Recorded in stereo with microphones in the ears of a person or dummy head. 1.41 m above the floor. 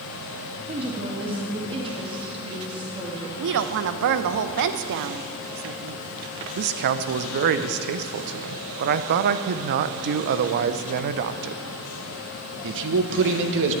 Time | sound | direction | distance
0.7 | a woman speaking | 35° right (ahead or behind) | 2.5 m
3.4 | a woman speaking | 60° right (ahead or behind) | 0.8 m
6.6 | a man speaking | 50° right (ahead or behind) | 0.6 m
12.6 | a man speaking | 70° right (ahead or behind) | 1.6 m